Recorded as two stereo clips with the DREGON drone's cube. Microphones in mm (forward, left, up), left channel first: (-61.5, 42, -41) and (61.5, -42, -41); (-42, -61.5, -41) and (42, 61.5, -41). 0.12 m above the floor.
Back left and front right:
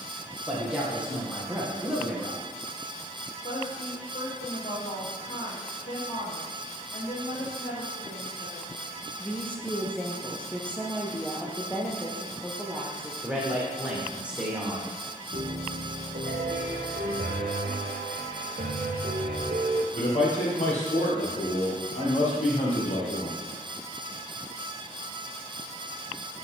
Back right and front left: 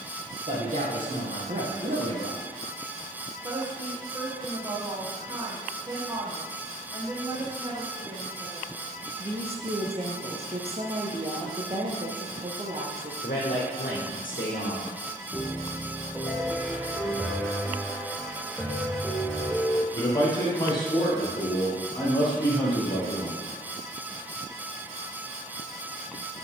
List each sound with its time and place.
0.5 s a man speaking: 50° left, 3 m
3.4 s a woman speaking: 120° left, 3 m
9.2 s a woman speaking: 70° left, 1.7 m
13.2 s a man speaking: 115° right, 2.5 m
15.3 s a piano: 35° right, 1.4 m
19.9 s a man speaking: straight behind, 3 m